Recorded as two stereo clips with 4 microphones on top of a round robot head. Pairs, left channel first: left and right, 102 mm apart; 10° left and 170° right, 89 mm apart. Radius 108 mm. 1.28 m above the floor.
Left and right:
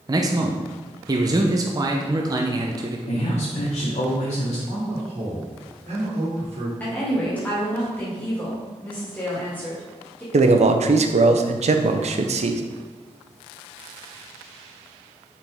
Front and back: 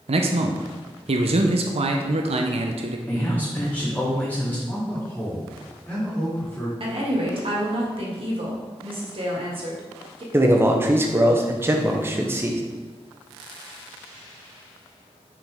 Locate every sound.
0.1 s a man speaking: 150° right, 0.6 m
3.1 s a man speaking: 85° left, 1.3 m
4.7 s a man speaking: 65° right, 2.5 m
6.8 s a woman speaking: 165° left, 2 m
10.3 s a man speaking: 105° right, 0.7 m